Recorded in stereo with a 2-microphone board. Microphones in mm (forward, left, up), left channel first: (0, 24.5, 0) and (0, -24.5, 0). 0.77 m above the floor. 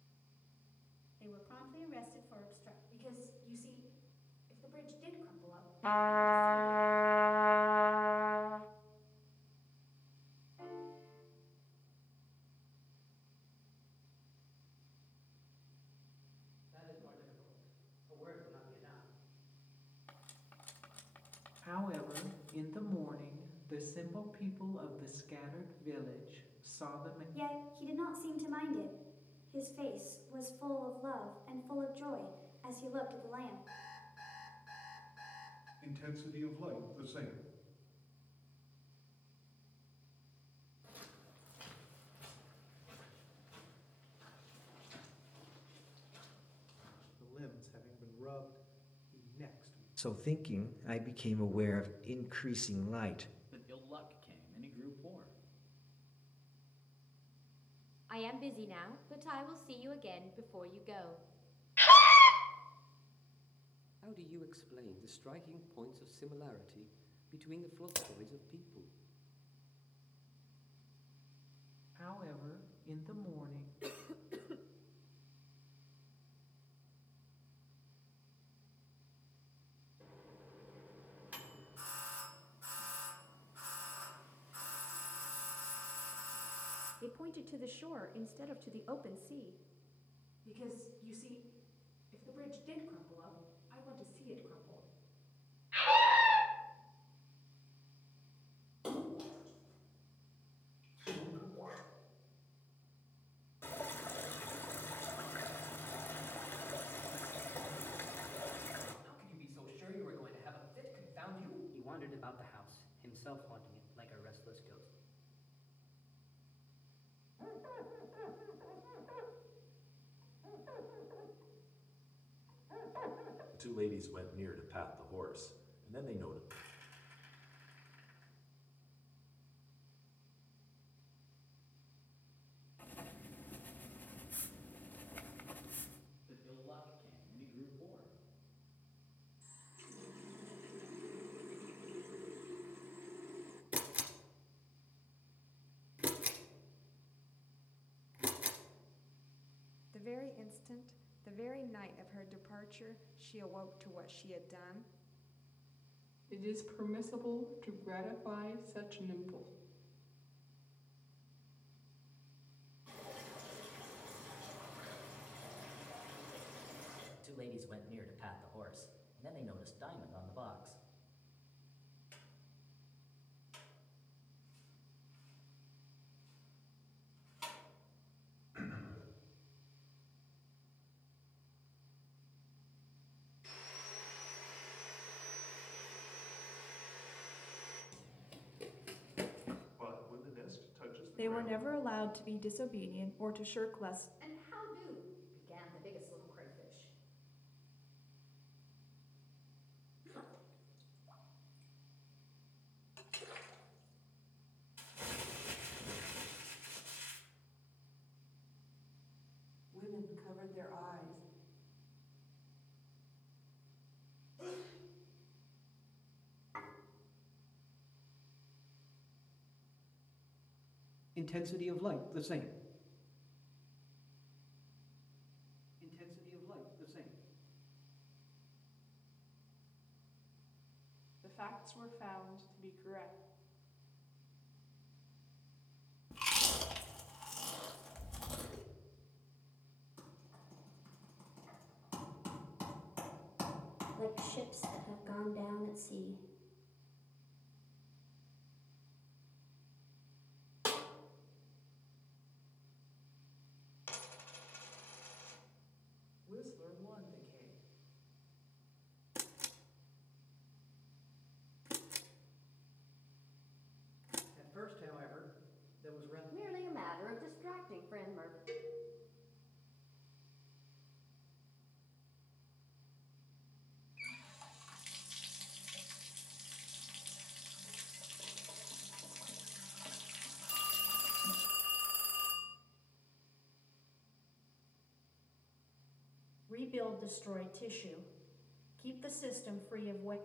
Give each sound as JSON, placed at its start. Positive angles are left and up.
{"t": 1.2, "sound": "a woman speaking", "side_deg": 50, "distance_m": 1.8}
{"t": 2.9, "sound": "a woman speaking", "side_deg": 10, "distance_m": 5.0}
{"t": 5.8, "sound": "a trumpet", "side_deg": 35, "distance_m": 0.6}
{"t": 10.6, "sound": "a piano", "side_deg": -85, "distance_m": 3.0}
{"t": 16.7, "sound": "a woman speaking", "side_deg": -50, "distance_m": 4.0}
{"t": 20.1, "sound": "cutlery clinking", "side_deg": 35, "distance_m": 1.1}
{"t": 21.6, "sound": "a woman speaking", "side_deg": -40, "distance_m": 1.8}
{"t": 27.3, "sound": "a woman speaking", "side_deg": -50, "distance_m": 2.0}
{"t": 33.7, "sound": "an alarm clock", "side_deg": -10, "distance_m": 4.5}
{"t": 35.8, "sound": "a man speaking", "side_deg": -80, "distance_m": 3.5}
{"t": 40.8, "sound": "footsteps", "side_deg": -40, "distance_m": 1.8}
{"t": 47.2, "sound": "a man speaking", "side_deg": 25, "distance_m": 0.8}
{"t": 50.0, "sound": "a man speaking", "side_deg": 20, "distance_m": 0.5}
{"t": 53.5, "sound": "a man speaking", "side_deg": -40, "distance_m": 1.0}
{"t": 58.1, "sound": "a woman speaking", "side_deg": -20, "distance_m": 0.6}
{"t": 61.8, "sound": "a scream", "side_deg": 50, "distance_m": 1.2}
{"t": 64.0, "sound": "a man speaking", "side_deg": -10, "distance_m": 0.6}
{"t": 67.9, "sound": "a crack", "side_deg": -30, "distance_m": 1.0}
{"t": 72.0, "sound": "a woman speaking", "side_deg": -30, "distance_m": 1.3}
{"t": 73.8, "sound": "a cough", "side_deg": -35, "distance_m": 0.6}
{"t": 80.0, "sound": "a microwave", "side_deg": -35, "distance_m": 2.0}
{"t": 81.8, "sound": "a doorbell", "side_deg": -50, "distance_m": 5.5}
{"t": 87.0, "sound": "a woman speaking", "side_deg": -55, "distance_m": 0.8}
{"t": 90.5, "sound": "a woman speaking", "side_deg": -15, "distance_m": 5.5}
{"t": 95.7, "sound": "a scream", "side_deg": -40, "distance_m": 5.5}
{"t": 98.8, "sound": "a splash", "side_deg": -20, "distance_m": 3.5}
{"t": 103.6, "sound": "dripping", "side_deg": 55, "distance_m": 1.6}
{"t": 109.0, "sound": "a man speaking", "side_deg": -75, "distance_m": 4.0}
{"t": 111.7, "sound": "a man speaking", "side_deg": 30, "distance_m": 1.9}
{"t": 117.4, "sound": "a squeak", "side_deg": -45, "distance_m": 1.5}
{"t": 123.5, "sound": "a man speaking", "side_deg": -65, "distance_m": 1.2}
{"t": 126.5, "sound": "a rattle", "side_deg": -90, "distance_m": 3.0}
{"t": 132.8, "sound": "writing", "side_deg": 40, "distance_m": 0.6}
{"t": 136.3, "sound": "a man speaking", "side_deg": -20, "distance_m": 4.5}
{"t": 139.4, "sound": "a running tap", "side_deg": -65, "distance_m": 0.8}
{"t": 143.7, "sound": "a camera shutter", "side_deg": -40, "distance_m": 2.0}
{"t": 149.9, "sound": "a woman speaking", "side_deg": 10, "distance_m": 0.7}
{"t": 156.3, "sound": "a woman speaking", "side_deg": -55, "distance_m": 2.0}
{"t": 162.9, "sound": "dripping", "side_deg": -30, "distance_m": 5.5}
{"t": 167.2, "sound": "a man speaking", "side_deg": -50, "distance_m": 2.0}
{"t": 172.1, "sound": "a squeak", "side_deg": 30, "distance_m": 3.0}
{"t": 173.5, "sound": "a squeak", "side_deg": 0, "distance_m": 6.0}
{"t": 178.5, "sound": "throat clearing", "side_deg": -75, "distance_m": 3.5}
{"t": 183.4, "sound": "sawing", "side_deg": -15, "distance_m": 6.0}
{"t": 187.9, "sound": "running footsteps", "side_deg": -20, "distance_m": 1.2}
{"t": 189.8, "sound": "a man speaking", "side_deg": -55, "distance_m": 3.0}
{"t": 191.2, "sound": "a woman speaking", "side_deg": 40, "distance_m": 0.6}
{"t": 194.2, "sound": "a woman speaking", "side_deg": -50, "distance_m": 2.5}
{"t": 200.1, "sound": "a splash", "side_deg": -85, "distance_m": 3.5}
{"t": 203.0, "sound": "a clink", "side_deg": 60, "distance_m": 0.8}
{"t": 204.8, "sound": "crumpling", "side_deg": -55, "distance_m": 1.8}
{"t": 209.7, "sound": "a woman speaking", "side_deg": -60, "distance_m": 5.5}
{"t": 214.4, "sound": "a sneeze", "side_deg": 10, "distance_m": 3.0}
{"t": 216.6, "sound": "dishes clattering", "side_deg": -85, "distance_m": 2.5}
{"t": 221.2, "sound": "a man speaking", "side_deg": 10, "distance_m": 0.8}
{"t": 225.8, "sound": "a man speaking", "side_deg": -50, "distance_m": 6.0}
{"t": 231.2, "sound": "a woman speaking", "side_deg": 20, "distance_m": 1.7}
{"t": 236.1, "sound": "chewing", "side_deg": 5, "distance_m": 1.4}
{"t": 240.0, "sound": "typing on a keyboard", "side_deg": -50, "distance_m": 5.5}
{"t": 244.0, "sound": "a woman speaking", "side_deg": 65, "distance_m": 3.0}
{"t": 250.7, "sound": "a snare drum", "side_deg": -65, "distance_m": 2.5}
{"t": 253.9, "sound": "a dropped coin", "side_deg": 50, "distance_m": 1.8}
{"t": 256.3, "sound": "a woman speaking", "side_deg": -75, "distance_m": 3.0}
{"t": 259.1, "sound": "a camera shutter", "side_deg": -65, "distance_m": 0.6}
{"t": 264.4, "sound": "a man speaking", "side_deg": -45, "distance_m": 1.9}
{"t": 266.3, "sound": "a woman speaking", "side_deg": -70, "distance_m": 1.2}
{"t": 268.5, "sound": "a cowbell", "side_deg": -60, "distance_m": 6.0}
{"t": 274.0, "sound": "a running tap", "side_deg": -10, "distance_m": 0.5}
{"t": 280.5, "sound": "a phone ringing", "side_deg": -40, "distance_m": 1.2}
{"t": 286.5, "sound": "a woman speaking", "side_deg": 40, "distance_m": 1.5}